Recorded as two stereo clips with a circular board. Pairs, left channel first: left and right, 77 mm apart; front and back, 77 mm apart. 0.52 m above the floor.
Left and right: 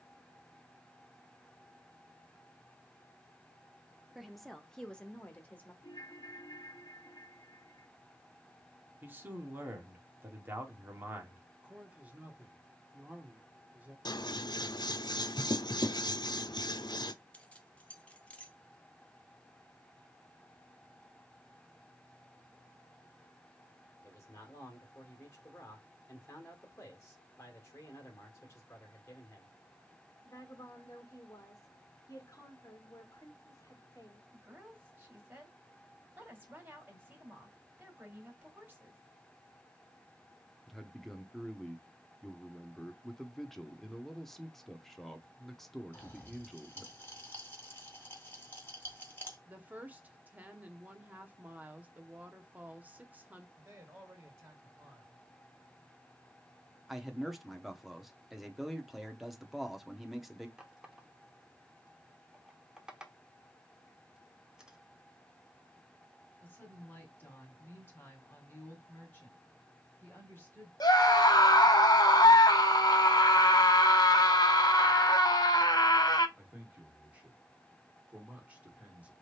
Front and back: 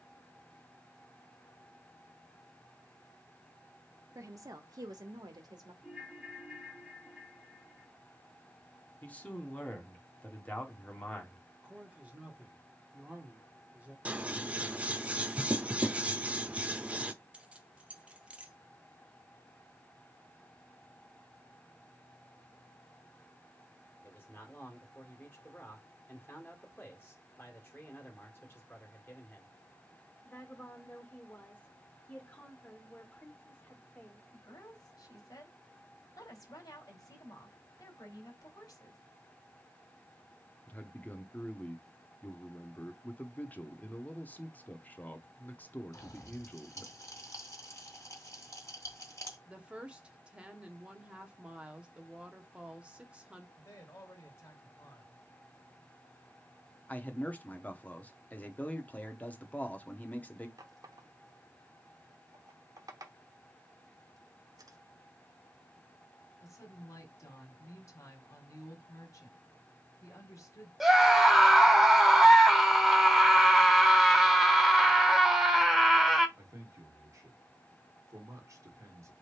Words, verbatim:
For himself, he was annoyed at his mother. He soon learned that a doubt in her mind. Court is nothing. Normal is everything. It was not long before he reached the rock and found out the place by the tree and other marks which his brother had given him. Vagabond though he was, he had conquered where princes had failed. Girls, she said, let us run out and see them off. They're bringing up the horses. It had begun early, you'll remember, with a vigil in a little sweetstuff shop next door to the Angel. The first ten and one half miles, the waterfall six hundred. They had already attacked the farm. I had nursed my buffaloes, as a billiard player does the balls when he makes a big... A sudden light dawned, meantime, on the old merchant. He understood... I thank you, Worship, for much depends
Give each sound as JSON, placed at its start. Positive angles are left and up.
{"t": 4.2, "sound": "a woman speaking", "azimuth_deg": -175, "distance_m": 0.7}
{"t": 5.8, "sound": "a ringtone", "azimuth_deg": 95, "distance_m": 1.3}
{"t": 9.0, "sound": "a man speaking", "azimuth_deg": -55, "distance_m": 1.2}
{"t": 11.6, "sound": "a man speaking", "azimuth_deg": -125, "distance_m": 1.1}
{"t": 14.1, "sound": "scissors", "azimuth_deg": 105, "distance_m": 0.5}
{"t": 17.3, "sound": "keys jangling", "azimuth_deg": 130, "distance_m": 0.6}
{"t": 24.0, "sound": "a man speaking", "azimuth_deg": 50, "distance_m": 1.9}
{"t": 30.2, "sound": "a woman speaking", "azimuth_deg": 60, "distance_m": 1.7}
{"t": 34.3, "sound": "a woman speaking", "azimuth_deg": -25, "distance_m": 1.8}
{"t": 40.7, "sound": "a man speaking", "azimuth_deg": 5, "distance_m": 0.7}
{"t": 45.9, "sound": "a pop", "azimuth_deg": 40, "distance_m": 1.9}
{"t": 49.5, "sound": "a woman speaking", "azimuth_deg": -120, "distance_m": 0.8}
{"t": 53.6, "sound": "a man speaking", "azimuth_deg": -40, "distance_m": 1.7}
{"t": 56.9, "sound": "a man speaking", "azimuth_deg": -10, "distance_m": 0.8}
{"t": 60.6, "sound": "a running tap", "azimuth_deg": -165, "distance_m": 0.9}
{"t": 66.4, "sound": "a woman speaking", "azimuth_deg": 35, "distance_m": 1.9}
{"t": 70.8, "sound": "a scream", "azimuth_deg": 90, "distance_m": 1.3}
{"t": 76.4, "sound": "a man speaking", "azimuth_deg": -155, "distance_m": 1.4}